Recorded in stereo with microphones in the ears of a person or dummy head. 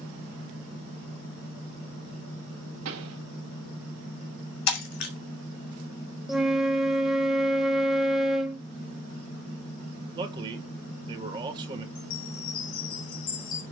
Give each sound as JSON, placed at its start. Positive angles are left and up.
{"t": 2.9, "sound": "a pop", "side_deg": -85, "distance_m": 2.0}
{"t": 4.7, "sound": "breaking glass", "side_deg": 60, "distance_m": 1.5}
{"t": 6.3, "sound": "a flute", "side_deg": 0, "distance_m": 0.6}
{"t": 10.2, "sound": "a man speaking", "side_deg": -25, "distance_m": 1.7}
{"t": 11.9, "sound": "a chime", "side_deg": 80, "distance_m": 4.0}